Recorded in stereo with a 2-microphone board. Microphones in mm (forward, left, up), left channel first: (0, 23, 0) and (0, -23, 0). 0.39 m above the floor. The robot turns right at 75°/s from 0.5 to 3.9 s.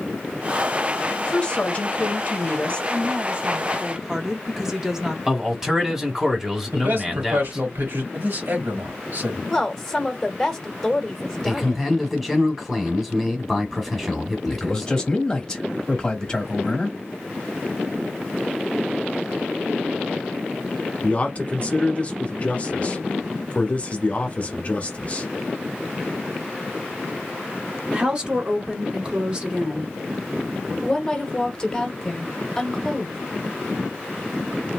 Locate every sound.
1.2 s a woman speaking: 20° left, 1.6 m; by 2.8 s 140° left, 1.6 m
2.9 s a woman speaking: 25° right (ahead or behind), 1.0 m; by 5.2 s 10° right (ahead or behind), 1.0 m
5.3 s a man speaking: 10° right (ahead or behind), 1.3 m
6.7 s a man speaking: 60° right (ahead or behind), 2.5 m
8.1 s a man speaking: 55° right (ahead or behind), 2 m
9.5 s a woman speaking: centre (ahead or behind), 1.1 m
11.4 s a man speaking: 5° right (ahead or behind), 1.2 m
14.5 s a man speaking: 15° left (ahead or behind), 1.2 m
21.0 s a man speaking: 35° left (ahead or behind), 1.0 m
27.9 s a woman speaking: 25° right (ahead or behind), 1.0 m
30.8 s a woman speaking: 15° left (ahead or behind), 1.0 m